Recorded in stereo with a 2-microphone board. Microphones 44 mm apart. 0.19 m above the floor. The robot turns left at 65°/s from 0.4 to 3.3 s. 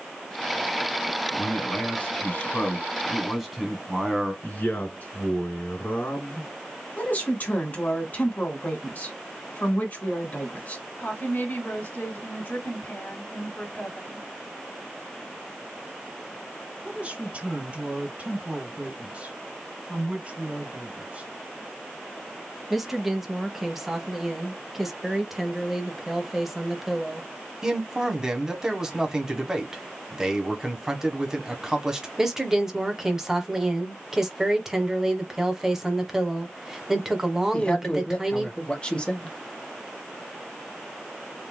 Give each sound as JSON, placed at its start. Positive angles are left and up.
{"t": 1.4, "sound": "a man speaking", "azimuth_deg": 120, "distance_m": 1.6}
{"t": 4.4, "sound": "a man speaking", "side_deg": 40, "distance_m": 2.5}
{"t": 7.0, "sound": "a woman speaking", "side_deg": 40, "distance_m": 2.0}
{"t": 11.0, "sound": "a woman speaking", "side_deg": 50, "distance_m": 2.0}
{"t": 16.8, "sound": "a woman speaking", "side_deg": -35, "distance_m": 2.5}
{"t": 22.7, "sound": "a woman speaking", "side_deg": -5, "distance_m": 1.0}
{"t": 27.6, "sound": "a man speaking", "side_deg": -15, "distance_m": 1.2}
{"t": 32.2, "sound": "a woman speaking", "side_deg": -10, "distance_m": 1.2}
{"t": 37.5, "sound": "a man speaking", "side_deg": 25, "distance_m": 1.3}